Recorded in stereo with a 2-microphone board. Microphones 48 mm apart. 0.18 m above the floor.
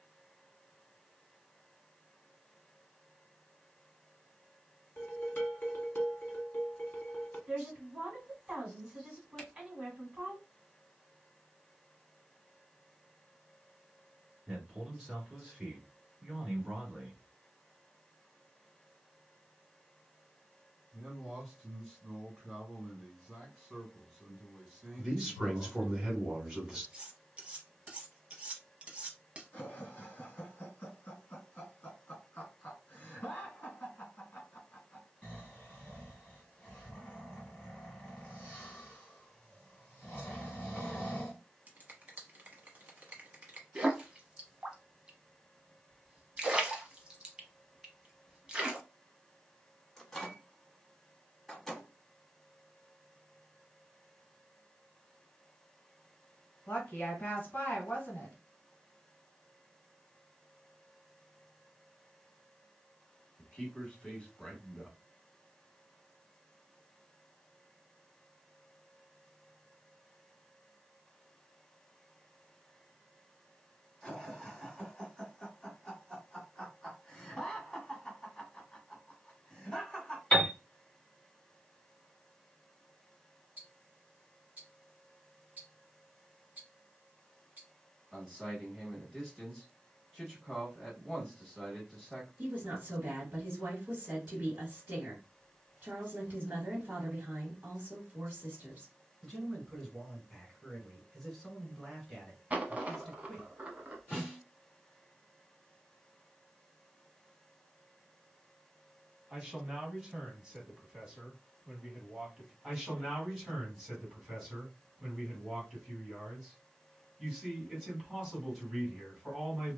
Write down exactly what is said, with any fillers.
There's just one of the thousands that isn't worth anywhere from five. Ned pulled himself to his feet, yawning broadly. Ned lost in the snow, traveled in exact circles until they sank. These springs form the headwaters of the... Lucky I passed by, wasn't it? The keeper's face brightened up. On sighting him in the distance, Chichikov at once decided to sac- He was not so bad, but his wife was said to be a stinger. Charles left his mother and father behind, also four sisters. The gentleman put his wallet back hurriedly, as if someone had laughed at it, and kissed a quid. I shall now return, said the professor, when we had walked a few... I shall now return, said the professor, when we had walked a few yards. You see, it's impossible to read here, for all my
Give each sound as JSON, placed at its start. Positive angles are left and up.
{"t": 5.0, "sound": "dishes clattering", "side_deg": 40, "distance_m": 0.9}
{"t": 7.5, "sound": "a woman speaking", "side_deg": -20, "distance_m": 1.8}
{"t": 9.4, "sound": "a finger snap", "side_deg": 10, "distance_m": 0.9}
{"t": 14.5, "sound": "a man speaking", "side_deg": -20, "distance_m": 1.5}
{"t": 20.9, "sound": "a man speaking", "side_deg": -5, "distance_m": 1.7}
{"t": 25.0, "sound": "a man speaking", "side_deg": -15, "distance_m": 1.4}
{"t": 26.9, "sound": "cutlery clinking", "side_deg": -25, "distance_m": 0.6}
{"t": 29.5, "sound": "laughter", "side_deg": 35, "distance_m": 1.9}
{"t": 35.2, "sound": "snoring", "side_deg": 30, "distance_m": 1.7}
{"t": 41.7, "sound": "a finger snap", "side_deg": -35, "distance_m": 0.9}
{"t": 43.8, "sound": "a splash", "side_deg": -20, "distance_m": 0.7}
{"t": 50.0, "sound": "a microwave", "side_deg": 10, "distance_m": 0.9}
{"t": 56.7, "sound": "a woman speaking", "side_deg": 40, "distance_m": 1.5}
{"t": 63.4, "sound": "a man speaking", "side_deg": 20, "distance_m": 1.1}
{"t": 74.0, "sound": "laughter", "side_deg": 15, "distance_m": 1.4}
{"t": 80.3, "sound": "a piano", "side_deg": 25, "distance_m": 1.4}
{"t": 83.6, "sound": "ticking", "side_deg": -35, "distance_m": 1.1}
{"t": 88.1, "sound": "a man speaking", "side_deg": 0, "distance_m": 1.0}
{"t": 92.4, "sound": "a woman speaking", "side_deg": -30, "distance_m": 1.2}
{"t": 99.2, "sound": "a man speaking", "side_deg": 5, "distance_m": 1.5}
{"t": 102.5, "sound": "a dropped coin", "side_deg": -35, "distance_m": 0.6}
{"t": 104.1, "sound": "a snare drum", "side_deg": -20, "distance_m": 1.7}
{"t": 109.3, "sound": "a man speaking", "side_deg": -15, "distance_m": 1.1}
{"t": 112.6, "sound": "a man speaking", "side_deg": -5, "distance_m": 1.7}